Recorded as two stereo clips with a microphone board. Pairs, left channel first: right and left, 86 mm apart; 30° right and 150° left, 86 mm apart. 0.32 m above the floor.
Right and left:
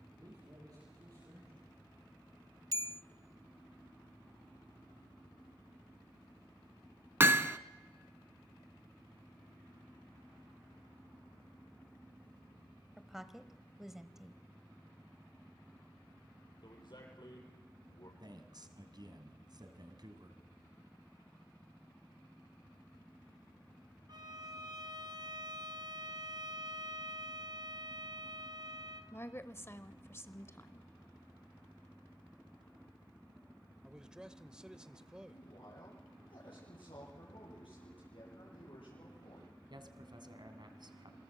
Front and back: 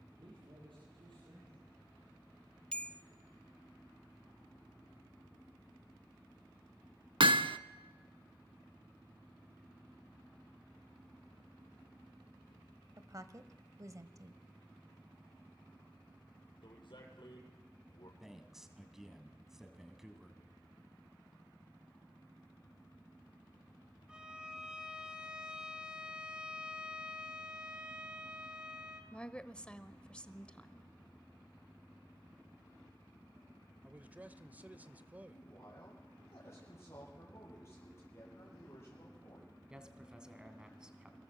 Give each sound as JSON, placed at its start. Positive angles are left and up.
{"t": 0.2, "sound": "a man speaking", "azimuth_deg": 130, "distance_m": 9.5}
{"t": 2.7, "sound": "a bell", "azimuth_deg": 45, "distance_m": 0.5}
{"t": 7.2, "sound": "hammering", "azimuth_deg": 150, "distance_m": 0.7}
{"t": 13.0, "sound": "a woman speaking", "azimuth_deg": 175, "distance_m": 1.2}
{"t": 16.6, "sound": "a man speaking", "azimuth_deg": -60, "distance_m": 8.0}
{"t": 18.2, "sound": "a man speaking", "azimuth_deg": 65, "distance_m": 2.0}
{"t": 24.1, "sound": "a violin", "azimuth_deg": 70, "distance_m": 2.0}
{"t": 29.1, "sound": "a woman speaking", "azimuth_deg": -95, "distance_m": 1.1}
{"t": 33.8, "sound": "a man speaking", "azimuth_deg": 150, "distance_m": 0.9}
{"t": 35.3, "sound": "a man speaking", "azimuth_deg": -90, "distance_m": 9.0}
{"t": 39.7, "sound": "a man speaking", "azimuth_deg": 70, "distance_m": 2.0}